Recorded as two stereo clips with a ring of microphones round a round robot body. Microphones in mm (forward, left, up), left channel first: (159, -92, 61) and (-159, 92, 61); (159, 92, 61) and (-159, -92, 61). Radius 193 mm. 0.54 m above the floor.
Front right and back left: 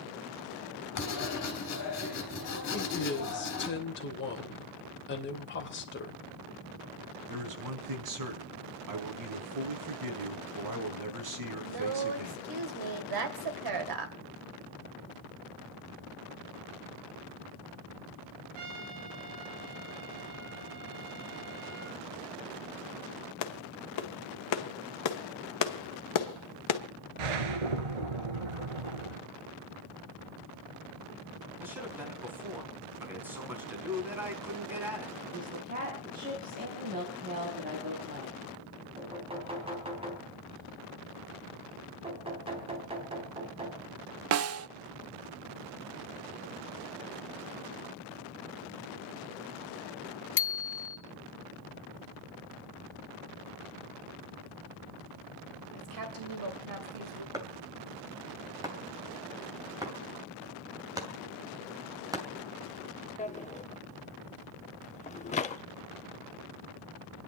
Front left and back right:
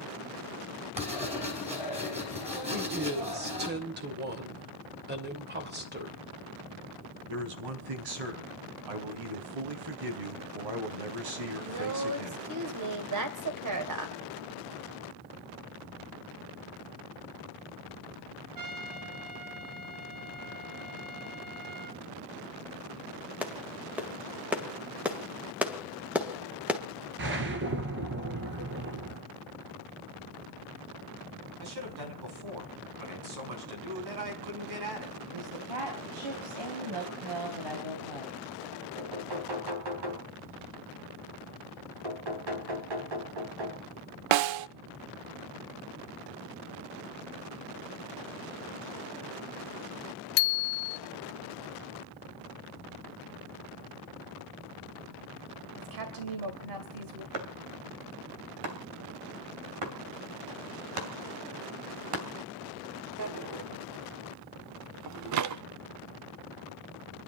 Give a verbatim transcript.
It is ten to one. An imposter. There is one thing certain. I will either fully forgive you, or I will never see your no, face again. Excuse me, that's a paradox. I should have done it before. I had so much to do that I couldn't get at it. There's the cat, the chips, and the milk melt that I left home. Is Captain Nemo pronounced these words?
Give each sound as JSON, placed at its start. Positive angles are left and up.
{"t": 0.9, "sound": "writing", "azimuth_deg": -75, "distance_m": 4.5}
{"t": 2.7, "sound": "a woman speaking", "azimuth_deg": -90, "distance_m": 3.0}
{"t": 7.3, "sound": "a man speaking", "azimuth_deg": -170, "distance_m": 4.0}
{"t": 11.6, "sound": "a woman speaking", "azimuth_deg": 175, "distance_m": 3.0}
{"t": 18.6, "sound": "a trumpet", "azimuth_deg": 175, "distance_m": 3.0}
{"t": 23.4, "sound": "a clap", "azimuth_deg": -65, "distance_m": 2.0}
{"t": 27.2, "sound": "a whoosh", "azimuth_deg": 150, "distance_m": 1.9}
{"t": 31.6, "sound": "a man speaking", "azimuth_deg": -125, "distance_m": 4.5}
{"t": 35.3, "sound": "a woman speaking", "azimuth_deg": -140, "distance_m": 5.0}
{"t": 39.0, "sound": "knocking", "azimuth_deg": -135, "distance_m": 4.0}
{"t": 44.3, "sound": "a snare drum", "azimuth_deg": -155, "distance_m": 0.6}
{"t": 50.4, "sound": "a bicycle bell", "azimuth_deg": 15, "distance_m": 2.5}
{"t": 55.8, "sound": "a woman speaking", "azimuth_deg": 180, "distance_m": 2.5}
{"t": 57.3, "sound": "chopping", "azimuth_deg": -130, "distance_m": 2.5}
{"t": 63.2, "sound": "a drawer", "azimuth_deg": -105, "distance_m": 0.6}